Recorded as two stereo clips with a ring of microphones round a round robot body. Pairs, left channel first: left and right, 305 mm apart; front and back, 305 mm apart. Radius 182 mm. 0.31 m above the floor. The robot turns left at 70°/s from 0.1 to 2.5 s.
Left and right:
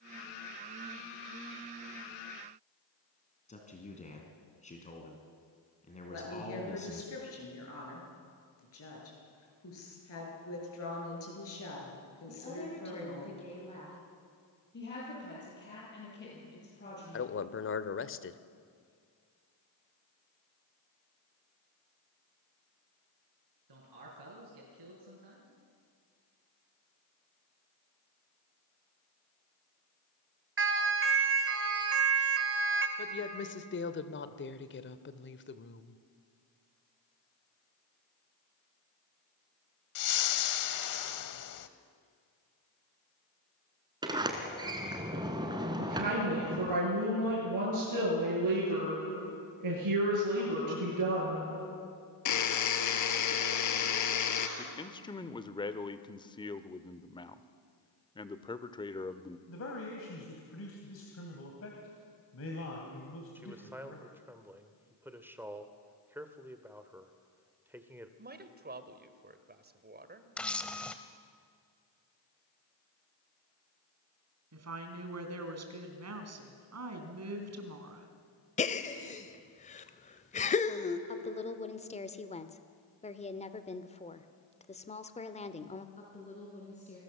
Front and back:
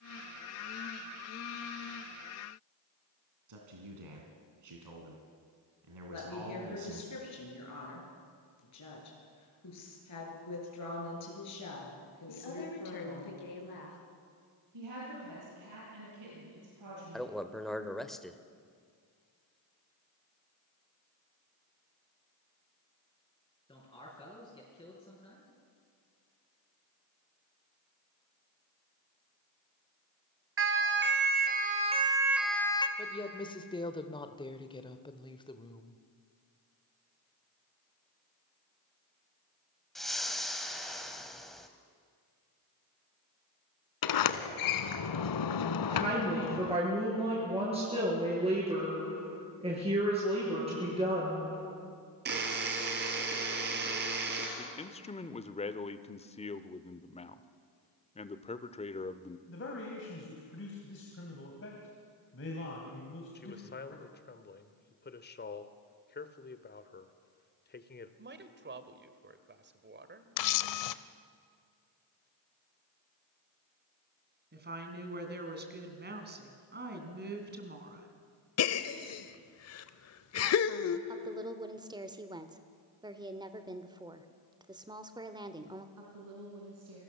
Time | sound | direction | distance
3.5 | a man speaking | 155° left | 3 m
6.1 | a woman speaking | 40° left | 7.5 m
12.3 | a woman speaking | 15° left | 5.5 m
14.7 | a woman speaking | 145° left | 9 m
17.1 | a man speaking | 90° left | 1.2 m
23.7 | a man speaking | 75° right | 6 m
30.6 | a siren | 135° right | 3.5 m
33.0 | a woman speaking | 65° left | 1.3 m
40.0 | a whoosh | 90° left | 1.4 m
44.0 | a sliding door | 10° right | 1.2 m
45.8 | a woman speaking | 110° right | 8.5 m
52.2 | a buzzer | 120° left | 2.5 m
54.6 | a man speaking | 35° left | 1.1 m
59.5 | a man speaking | 50° left | 3 m
63.4 | a man speaking | 10° right | 1.5 m
68.2 | a man speaking | 140° right | 1.9 m
70.4 | a camera shutter | 5° left | 0.8 m
74.5 | a woman speaking | 125° right | 3.5 m
78.6 | a gasp | 25° left | 1.0 m
81.1 | a woman speaking | 125° left | 1.3 m
86.0 | a woman speaking | 155° left | 4 m